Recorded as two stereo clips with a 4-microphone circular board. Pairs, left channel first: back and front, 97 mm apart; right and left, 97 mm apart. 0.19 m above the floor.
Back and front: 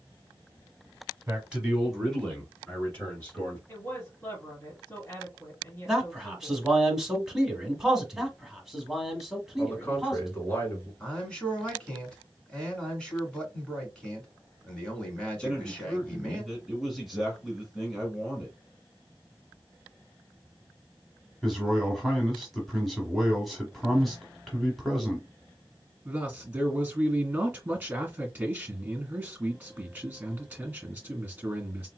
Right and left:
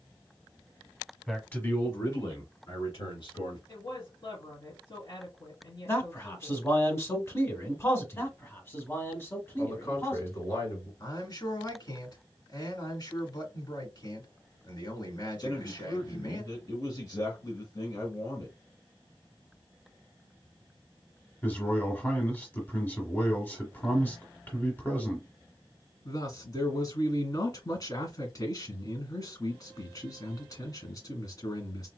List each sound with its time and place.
1.3 s a man speaking: 10° right, 1.2 m; by 3.6 s 110° right, 3 m
3.7 s a woman speaking: 115° right, 2.5 m
5.8 s a man speaking: 75° right, 1.2 m
8.1 s a man speaking: 80° right, 1.1 m
9.6 s a man speaking: 120° right, 2 m
11.0 s a man speaking: 100° right, 2 m
15.4 s a man speaking: 85° right, 1.7 m
21.4 s a man speaking: 90° right, 1.2 m
26.1 s a man speaking: 70° right, 1.9 m